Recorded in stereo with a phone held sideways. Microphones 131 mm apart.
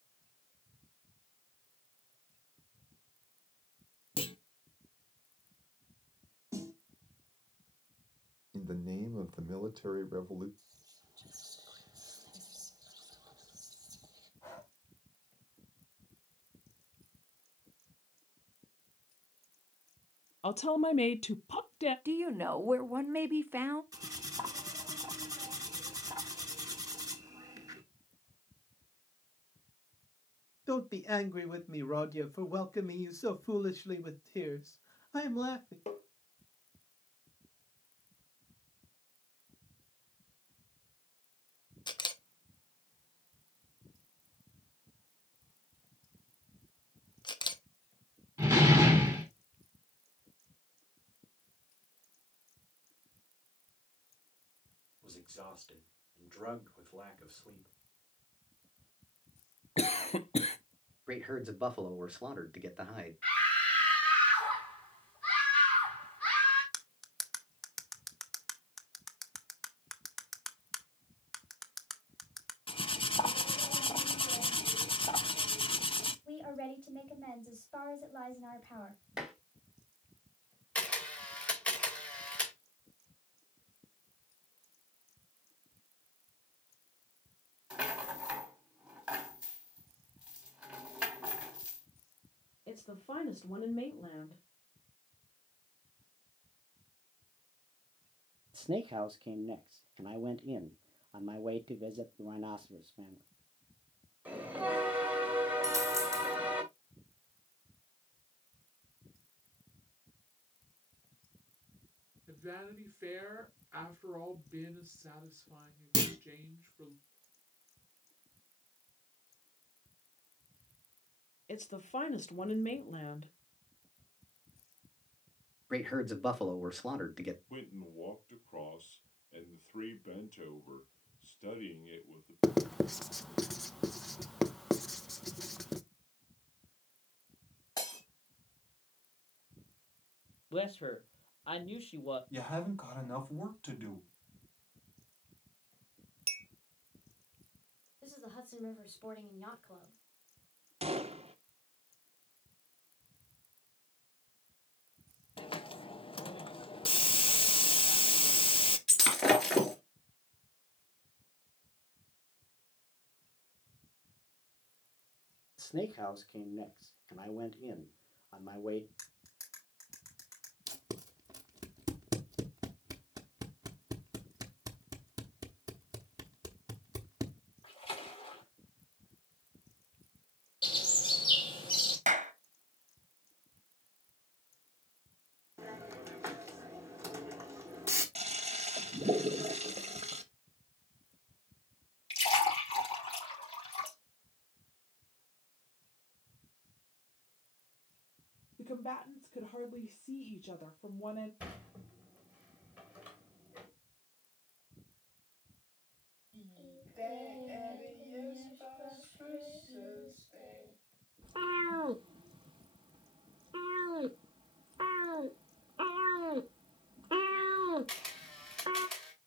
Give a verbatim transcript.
In the name of the military revolution. I'll tell my maid to pop down. Do you know where one may be found? Don't be angry with me, Rodya, for welcoming you so foolishly with tears. I am laughing. Was exhausted and drugged with lack of sleep. Great herds of buffalo were slaughtered to get the hide. We are ready to make amends as far as it lies in our power. It's the finest one in Maitland. Snake House came next, and I went in on my way to visit the rhinoceros family. Had Vanity Fair, after all, been a satisfying exchange for... It's the finest one in Maitland. Great herds of buffalo were slaughtered to get... Quentin walked across, and the three bent over, studying it with the... Bless her. I knew she was... You haven't got enough work to do. This is the Hudson River Sporting and Yacht Club. Snake House came next, and I went in on my way. The combatants could hardly see each other from one end. Ow! Ow! Ow! Ow! Ow!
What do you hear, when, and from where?
4.2 s a clunk: 45° left (ahead or behind), 0.6 m
6.5 s a snare drum: 25° right (ahead or behind), 1.1 m
8.5 s a man speaking: 40° right (ahead or behind), 1.3 m
10.6 s whispering: 30° right (ahead or behind), 1.0 m
14.4 s breathing: 25° left (ahead or behind), 2.5 m
20.4 s a woman speaking: 60° left (ahead or behind), 0.5 m
22.1 s a woman speaking: 15° right (ahead or behind), 0.9 m
23.9 s cutlery clinking: 30° right (ahead or behind), 1.2 m
30.7 s a man speaking: 25° left (ahead or behind), 1.5 m
35.9 s tapping: 65° left (ahead or behind), 1.3 m
41.9 s a camera shutter: 40° left (ahead or behind), 0.8 m
48.4 s a door slam: 20° right (ahead or behind), 3 m
55.0 s a man speaking: 5° left (ahead or behind), 5 m
59.8 s a cough: 60° left (ahead or behind), 0.9 m
61.1 s a man speaking: 10° right (ahead or behind), 2 m
63.2 s a scream: 10° left (ahead or behind), 5.5 m
66.7 s cutlery clinking: 5° left (ahead or behind), 0.8 m
72.7 s cutlery clinking: 45° left (ahead or behind), 0.7 m
76.2 s a woman speaking: 10° left (ahead or behind), 5.5 m
79.2 s dishes clattering: 5° right (ahead or behind), 2 m
80.8 s a camera shutter: 10° left (ahead or behind), 2.5 m
87.7 s a rattle: 10° right (ahead or behind), 2.5 m
92.7 s a woman speaking: 45° left (ahead or behind), 2.0 m
98.5 s a man speaking: 40° right (ahead or behind), 0.7 m
104.2 s a bell: 15° right (ahead or behind), 2.5 m
105.6 s a dropped coin: 25° right (ahead or behind), 1.1 m
112.3 s a woman speaking: 15° right (ahead or behind), 5 m
115.9 s a clunk: 35° right (ahead or behind), 1.9 m
121.5 s a woman speaking: 80° left, 1.3 m
125.7 s a man speaking: centre (ahead or behind), 1.8 m
127.5 s a man speaking: 85° left, 2 m
132.4 s writing: centre (ahead or behind), 0.5 m
137.8 s breaking glass: 35° left (ahead or behind), 4.5 m
140.5 s a man speaking: 50° left (ahead or behind), 1.3 m
142.3 s a man speaking: 15° left (ahead or behind), 3.5 m
146.3 s a clink: 55° right (ahead or behind), 0.5 m
148.0 s a woman speaking: 15° left (ahead or behind), 5.5 m
150.8 s a gunshot: 55° right (ahead or behind), 0.7 m
155.4 s a hiss: 45° left (ahead or behind), 0.6 m
158.9 s breaking glass: centre (ahead or behind), 3 m
165.6 s a man speaking: 30° left (ahead or behind), 1.7 m
169.0 s cutlery clinking: 25° left (ahead or behind), 4.5 m
170.7 s tape being pulled: 30° right (ahead or behind), 1.0 m
177.6 s a splash: 50° left (ahead or behind), 2.5 m
180.6 s a bird: 40° left (ahead or behind), 5 m
182.1 s a clap: 85° right, 0.9 m
185.6 s a hiss: 25° right (ahead or behind), 1.5 m
188.2 s a toilet flushing: 60° right (ahead or behind), 1.0 m
192.1 s a splash: 50° left (ahead or behind), 4 m
198.6 s a woman speaking: 70° left (ahead or behind), 1.4 m
201.4 s a sliding door: 10° right (ahead or behind), 3.5 m
206.3 s singing: 15° right (ahead or behind), 3.5 m
211.2 s a cat meowing: 40° right (ahead or behind), 0.7 m
217.9 s a camera shutter: 5° left (ahead or behind), 3.5 m